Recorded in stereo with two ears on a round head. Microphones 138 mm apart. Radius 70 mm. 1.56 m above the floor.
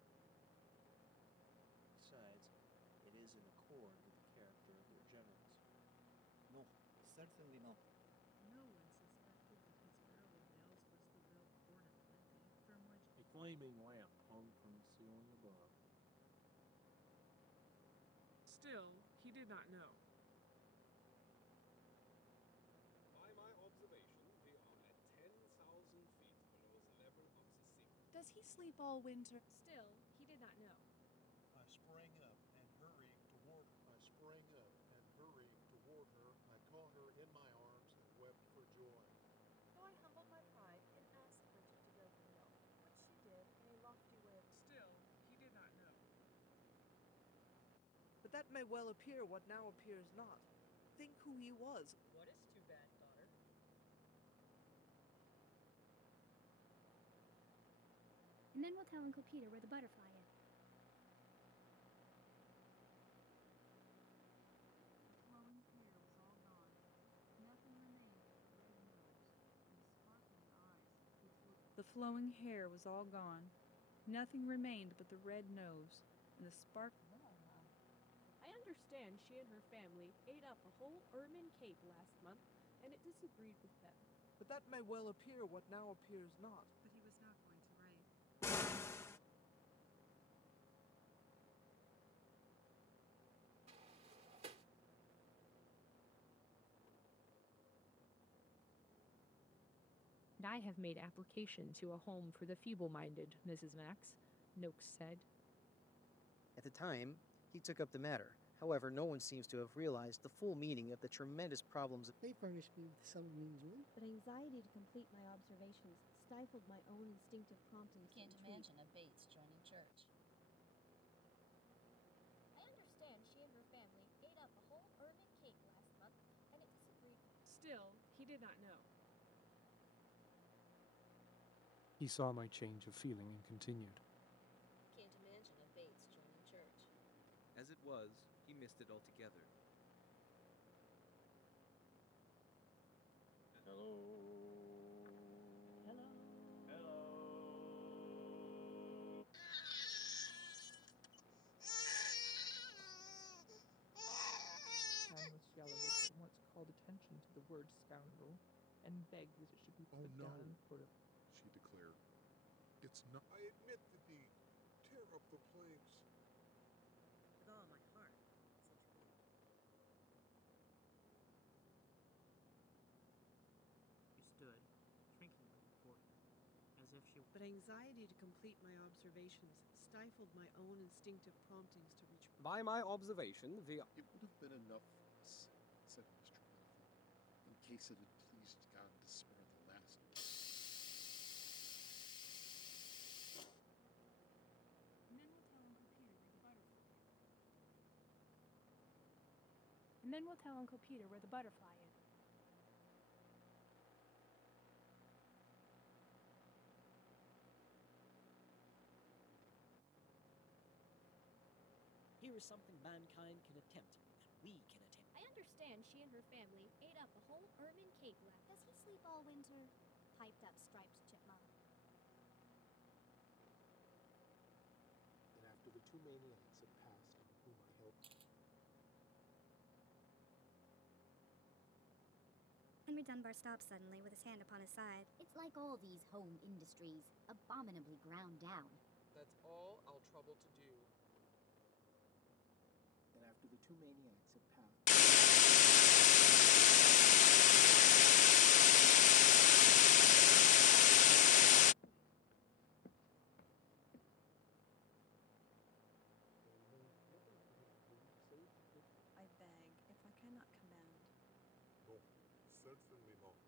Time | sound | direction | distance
1.9 | a man speaking | 30° right (ahead or behind) | ?
6.5 | a man speaking | 50° right (ahead or behind) | ?
8.4 | a woman speaking | centre (ahead or behind) | ?
13.2 | a man speaking | 30° right (ahead or behind) | ?
18.5 | a woman speaking | 75° right (ahead or behind) | ?
23.1 | a man speaking | 60° left (ahead or behind) | ?
28.1 | a woman speaking | 50° left (ahead or behind) | ?
29.5 | a woman speaking | 40° left (ahead or behind) | ?
31.5 | a man speaking | 45° left (ahead or behind) | ?
33.8 | a man speaking | 30° right (ahead or behind) | ?
39.8 | a woman speaking | 15° right (ahead or behind) | ?
44.5 | a woman speaking | 60° left (ahead or behind) | ?
48.2 | a woman speaking | 50° left (ahead or behind) | ?
52.0 | a woman speaking | 85° left | ?
58.5 | a woman speaking | 60° right (ahead or behind) | ?
65.1 | a woman speaking | 25° right (ahead or behind) | ?
71.8 | a woman speaking | 50° left (ahead or behind) | ?
77.0 | a woman speaking | 30° left (ahead or behind) | ?
78.4 | a woman speaking | centre (ahead or behind) | ?
84.4 | a woman speaking | 35° left (ahead or behind) | ?
86.8 | a woman speaking | 70° right (ahead or behind) | ?
88.4 | an explosion | 15° left (ahead or behind) | ?
93.7 | a sliding door | 40° right (ahead or behind) | ?
100.4 | a woman speaking | 10° left (ahead or behind) | ?
106.6 | a man speaking | 20° left (ahead or behind) | ?
112.2 | a man speaking | 55° right (ahead or behind) | ?
114.0 | a woman speaking | 35° left (ahead or behind) | ?
118.0 | a woman speaking | 40° right (ahead or behind) | ?
122.5 | a woman speaking | 30° left (ahead or behind) | ?
127.5 | a woman speaking | 50° right (ahead or behind) | ?
132.0 | a man speaking | 25° left (ahead or behind) | ?
134.8 | a woman speaking | 45° left (ahead or behind) | ?
137.6 | a man speaking | 85° left | ?
143.5 | singing | 50° left (ahead or behind) | ?
149.3 | a baby crying | 25° left (ahead or behind) | ?
155.1 | a woman speaking | 30° left (ahead or behind) | ?
159.9 | a man speaking | 75° right (ahead or behind) | ?
163.3 | a man speaking | 40° right (ahead or behind) | ?
167.4 | a woman speaking | 20° right (ahead or behind) | ?
174.2 | a man speaking | 15° left (ahead or behind) | ?
177.3 | a woman speaking | 75° left (ahead or behind) | ?
182.4 | a man speaking | 25° left (ahead or behind) | ?
184.0 | a man speaking | 60° left (ahead or behind) | ?
190.1 | a hiss | 30° left (ahead or behind) | ?
195.1 | a woman speaking | 55° left (ahead or behind) | ?
200.0 | a woman speaking | 10° left (ahead or behind) | ?
212.2 | a man speaking | 40° left (ahead or behind) | ?
215.1 | a woman speaking | 50° right (ahead or behind) | ?
218.5 | a woman speaking | 35° left (ahead or behind) | ?
225.3 | a man speaking | 25° left (ahead or behind) | ?
228.0 | a camera shutter | 35° right (ahead or behind) | ?
232.9 | a woman speaking | 75° right (ahead or behind) | ?
235.2 | a woman speaking | 25° right (ahead or behind) | ?
239.1 | a woman speaking | 5° right (ahead or behind) | ?
243.1 | a man speaking | 20° right (ahead or behind) | ?
244.9 | a hiss | 50° left (ahead or behind) | ?
251.8 | footsteps | 60° left (ahead or behind) | ?
256.4 | a man speaking | 30° left (ahead or behind) | ?
259.2 | a woman speaking | centre (ahead or behind) | ?
261.8 | a man speaking | 15° right (ahead or behind) | ?